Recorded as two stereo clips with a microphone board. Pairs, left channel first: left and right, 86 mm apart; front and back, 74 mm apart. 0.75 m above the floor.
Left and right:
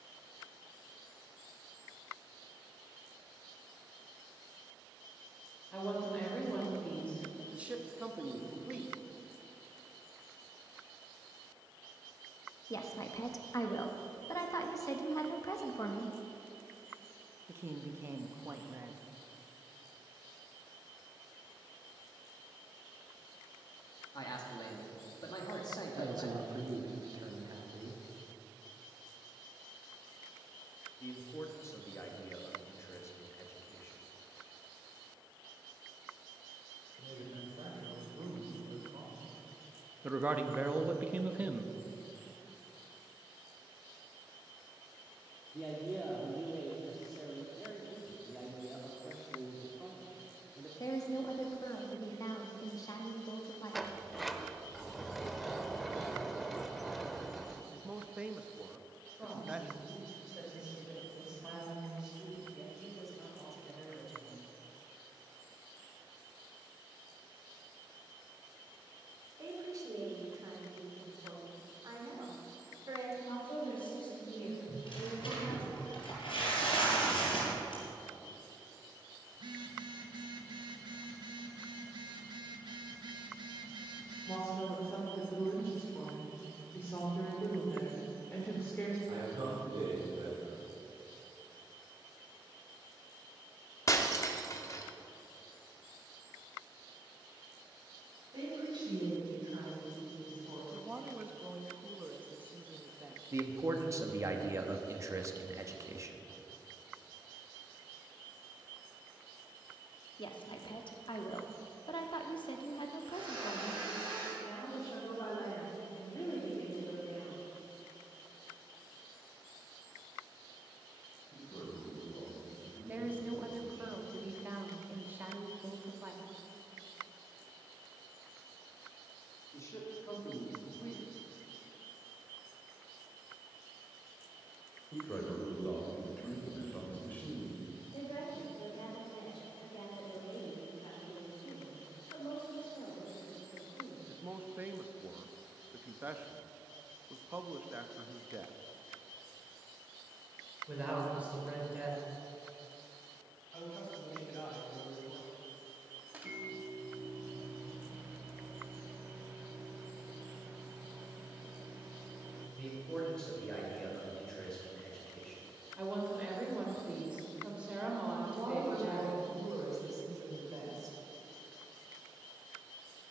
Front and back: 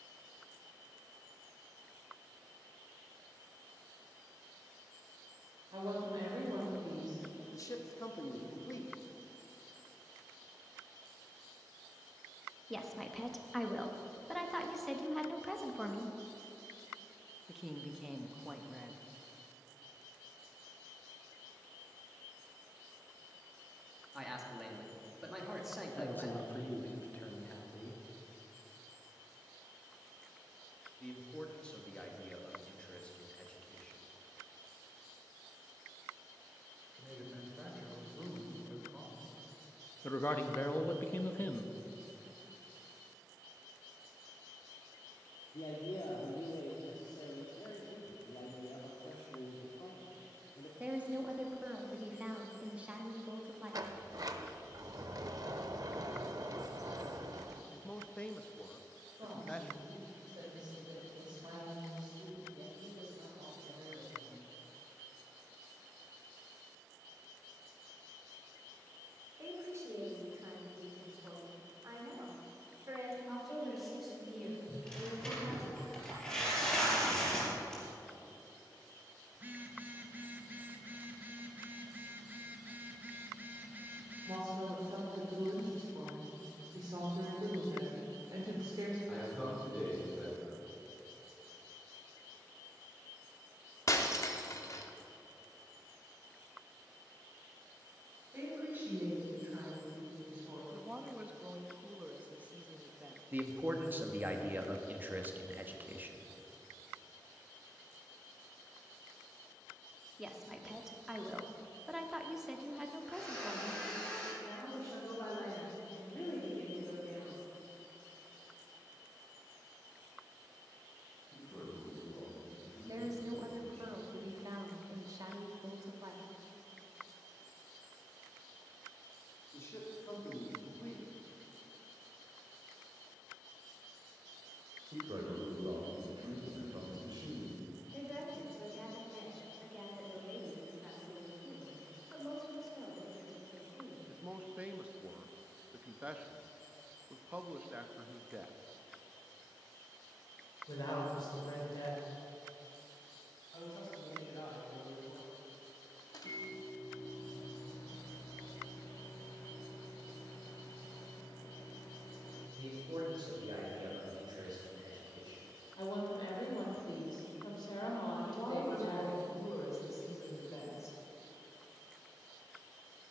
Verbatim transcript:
However, everyone leaves the ship company complete. Yes, my pet, I will. But I thought you said you had no present for me. The king became quite red. I asked Elena, but my heart sank. That was enough for you to turn me happy. The importance of the idea of interest in education. Made his manufacturer ruin because of cost. But regarding Beryl, what became of him? The idea of a new age necessarily carried with it the idea of questioning the Republic. And it There is no other pearl to be found in the shadowy bowls of light. His most famous work, The oh, Confessions. said Mister Philipson, smiling in his sleep, yet he was not altogether grateful. They appreciated you trying to do things for me. I know. Fred, although they're so severe, they were good lessons. Moscow accepted little interest for me. He saw very little of Betty, and could scarce. I have come today to fetch her. They appreciated you trying to do things for me. The water was growing cooler as the season advanced. The importance of the idea of interest in education. Yes, my pet, I will. But I thought you said you had no present for me. Now we shall go by land and really begin to go down. The treasure was lost in the ship. There is no other pearl to be found in the shadowy bowls of light. The ship's company complete. The treasure was lost in the treatment of the machine. Investors like Abbott Med and Abbott Elevators got killed too, but most were slow because it was cool. His most famous work, The Confessions, was published after his death. Without was the red bed. I will trust to the naked eye for your report. The importance of the idea of interest in education. I welcome everyone, please, from Sarah Maud to Water David was growing Taggart. cooler as the season advanced.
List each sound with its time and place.
5.7 s a woman speaking: 165° left, 3.5 m
7.5 s a man speaking: 20° right, 1.2 m
12.7 s a woman speaking: 85° left, 1.0 m
17.5 s a woman speaking: 100° right, 0.8 m
24.1 s a man speaking: 95° left, 1.6 m
25.9 s a man speaking: 65° right, 1.3 m
31.0 s a man speaking: 65° left, 1.3 m
37.0 s a man speaking: 95° right, 2.5 m
40.0 s a man speaking: 35° right, 0.7 m
45.5 s a man speaking: 5° right, 1.3 m
50.8 s a woman speaking: 110° left, 1.4 m
53.7 s a sliding door: straight behind, 0.6 m
57.7 s a man speaking: 45° right, 0.5 m
59.2 s a woman speaking: 170° right, 4 m
62.5 s a man speaking: straight behind, 3 m
69.4 s a woman speaking: 135° right, 2.5 m
73.3 s a woman speaking: 85° left, 4 m
74.7 s tearing paper: 75° left, 4 m
79.3 s a phone buzzing: 115° right, 0.9 m
84.3 s a woman speaking: 150° left, 1.8 m
89.1 s a man speaking: 90° right, 3 m
93.9 s breaking glass: 40° left, 1.0 m
98.3 s a woman speaking: 120° right, 4 m
100.7 s a woman speaking: 135° right, 0.8 m
103.3 s a man speaking: 125° right, 1.0 m
110.2 s a woman speaking: 95° left, 1.1 m
113.0 s a blender: 75° right, 4.5 m
114.4 s a woman speaking: 50° left, 2.5 m
121.3 s a man speaking: 65° left, 4 m
122.9 s a woman speaking: 155° right, 1.3 m
129.5 s a man speaking: 40° left, 2.0 m
134.9 s a man speaking: 160° left, 2.5 m
137.9 s a woman speaking: 85° left, 3 m
144.1 s a man speaking: 130° right, 0.7 m
150.7 s a man speaking: 20° right, 3 m
153.5 s a man speaking: 15° left, 4 m
156.1 s a microwave: 20° right, 1.2 m
162.6 s a man speaking: 170° left, 2.5 m
165.8 s a woman speaking: 15° right, 2.5 m
168.2 s a woman speaking: 45° right, 3 m